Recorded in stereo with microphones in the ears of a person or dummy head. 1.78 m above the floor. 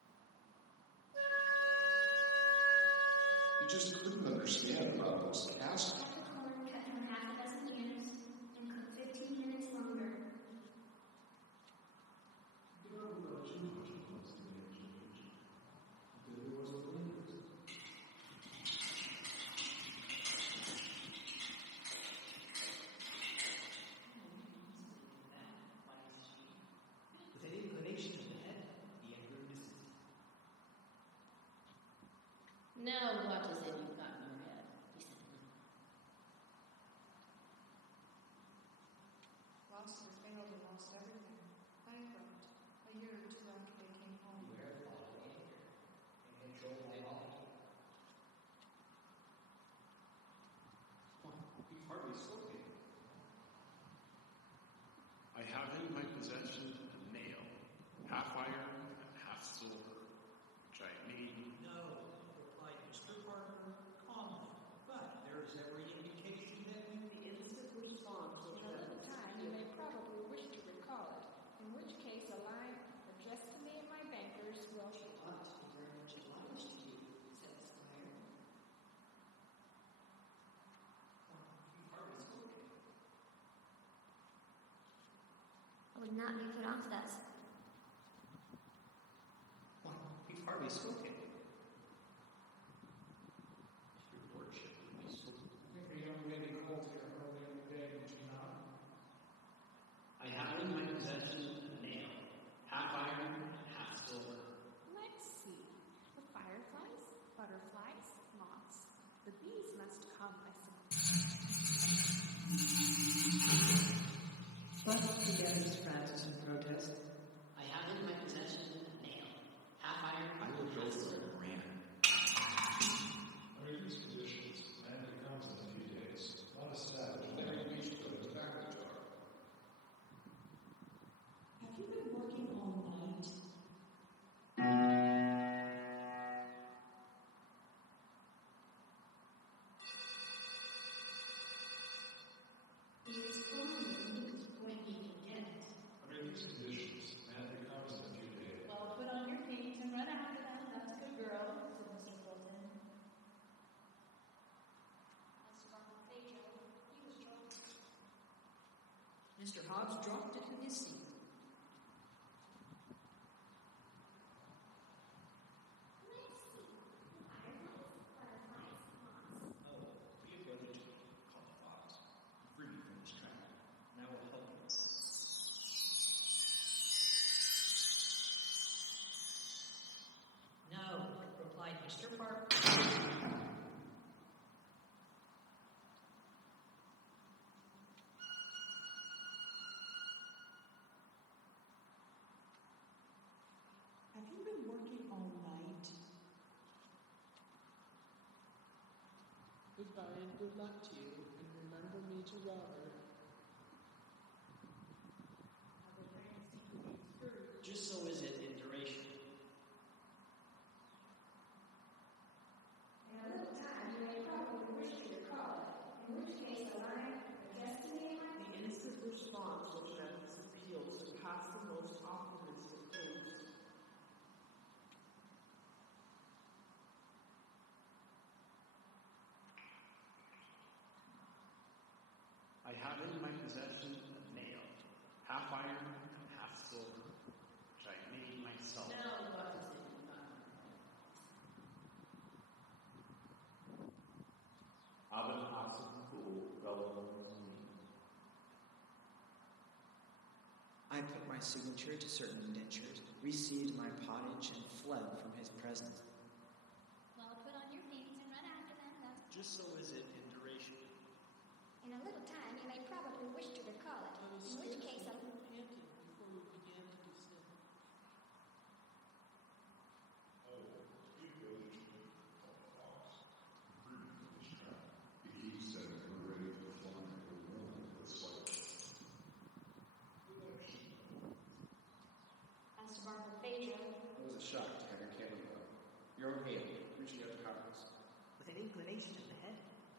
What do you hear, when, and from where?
1.1 s a flute: 75° right (ahead or behind), 1.4 m
3.6 s a man speaking: 80° right, 1.0 m
6.0 s a woman speaking: 70° left (ahead or behind), 2.5 m
12.7 s a man speaking: 45° left (ahead or behind), 2.5 m
17.7 s writing: 45° left (ahead or behind), 3 m
24.1 s a woman speaking: 15° left (ahead or behind), 2.5 m
27.3 s a man speaking: 35° left (ahead or behind), 0.7 m
32.8 s a woman speaking: 30° right (ahead or behind), 0.9 m
39.7 s a woman speaking: 15° right (ahead or behind), 1.0 m
44.4 s a man speaking: 10° right (ahead or behind), 1.4 m
51.2 s a man speaking: 10° left (ahead or behind), 1.6 m
55.3 s a man speaking: 55° left (ahead or behind), 0.6 m
61.5 s a man speaking: 80° right, 1.2 m
67.1 s a woman speaking: 10° left (ahead or behind), 1.5 m
68.5 s a woman speaking: 30° left (ahead or behind), 0.6 m
74.9 s a woman speaking: 50° left (ahead or behind), 2.5 m
81.3 s a man speaking: 45° right (ahead or behind), 2.5 m
86.0 s a woman speaking: 70° right (ahead or behind), 0.7 m
89.8 s a man speaking: 55° left (ahead or behind), 0.9 m
94.0 s a man speaking: 35° right (ahead or behind), 0.8 m
95.5 s a woman speaking: 45° left (ahead or behind), 2.5 m
100.2 s a man speaking: 10° left (ahead or behind), 2 m
104.9 s a woman speaking: 55° right (ahead or behind), 0.6 m
110.9 s writing: 50° left (ahead or behind), 1.0 m
114.8 s a man speaking: 65° left (ahead or behind), 0.8 m
117.6 s a man speaking: 80° right, 1.2 m
120.4 s a man speaking: 40° right (ahead or behind), 0.9 m
122.0 s a rattle: 80° right, 1.2 m
123.5 s a man speaking: 60° left (ahead or behind), 2.5 m
127.2 s a man speaking: 55° left (ahead or behind), 1.8 m
131.6 s a woman speaking: 40° left (ahead or behind), 1.9 m
134.6 s a piano: 60° left (ahead or behind), 2.5 m
139.8 s a ringtone: 20° left (ahead or behind), 1.4 m
143.1 s a woman speaking: 60° left (ahead or behind), 3 m
146.0 s a man speaking: 5° left (ahead or behind), 2.0 m
148.7 s a woman speaking: 15° right (ahead or behind), 1.3 m
155.4 s a woman speaking: centre (ahead or behind), 1.9 m
157.5 s a finger snap: 15° left (ahead or behind), 1.3 m
159.4 s a woman speaking: 65° left (ahead or behind), 0.8 m
166.0 s a woman speaking: 40° left (ahead or behind), 2.5 m
169.6 s a man speaking: 85° left, 1.1 m
174.7 s a chime: 55° left (ahead or behind), 0.6 m
180.6 s a man speaking: 5° right (ahead or behind), 1.3 m
182.5 s a door slam: 5° right (ahead or behind), 1.2 m
188.2 s a violin: 40° right (ahead or behind), 0.7 m
194.1 s a woman speaking: 5° right (ahead or behind), 1.0 m
199.8 s a woman speaking: 30° right (ahead or behind), 0.5 m
205.8 s a woman speaking: 45° left (ahead or behind), 0.6 m
207.6 s a man speaking: 5° left (ahead or behind), 1.5 m
213.0 s a woman speaking: 40° left (ahead or behind), 1.8 m
218.4 s a woman speaking: 10° right (ahead or behind), 0.8 m
222.9 s a piano: 65° right (ahead or behind), 1.4 m
229.6 s a gasp: 40° left (ahead or behind), 1.3 m
232.6 s a man speaking: 20° right (ahead or behind), 0.8 m
238.8 s a woman speaking: 45° left (ahead or behind), 1.4 m
245.1 s a man speaking: 20° left (ahead or behind), 1.1 m
250.9 s a man speaking: 55° right (ahead or behind), 0.7 m
257.2 s a woman speaking: 45° right (ahead or behind), 0.6 m
259.3 s a man speaking: 75° left (ahead or behind), 0.6 m
261.8 s a woman speaking: centre (ahead or behind), 0.9 m
264.2 s a woman speaking: 35° left (ahead or behind), 0.8 m
270.4 s a man speaking: 55° right (ahead or behind), 2 m
275.2 s a man speaking: 10° right (ahead or behind), 1.2 m
278.5 s keys jangling: 65° left (ahead or behind), 1.5 m
280.2 s a man speaking: 15° left (ahead or behind), 1.4 m
282.8 s a woman speaking: 5° right (ahead or behind), 1.5 m
284.2 s a man speaking: 60° right (ahead or behind), 1.0 m
288.4 s a man speaking: 15° left (ahead or behind), 0.5 m